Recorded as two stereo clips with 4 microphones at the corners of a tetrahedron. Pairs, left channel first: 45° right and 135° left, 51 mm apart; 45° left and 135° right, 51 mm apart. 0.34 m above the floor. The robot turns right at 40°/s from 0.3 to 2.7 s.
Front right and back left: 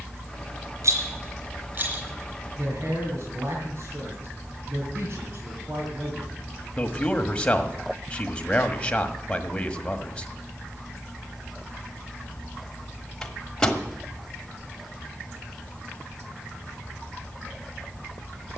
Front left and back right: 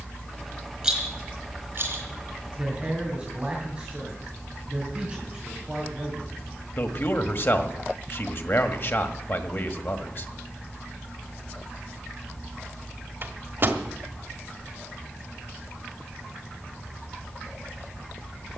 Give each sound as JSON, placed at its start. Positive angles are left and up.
{"t": 0.8, "sound": "a rattle", "azimuth_deg": 140, "distance_m": 4.0}
{"t": 2.6, "sound": "a man speaking", "azimuth_deg": 155, "distance_m": 3.0}
{"t": 6.8, "sound": "a man speaking", "azimuth_deg": 20, "distance_m": 1.5}
{"t": 13.2, "sound": "a microwave", "azimuth_deg": -125, "distance_m": 1.5}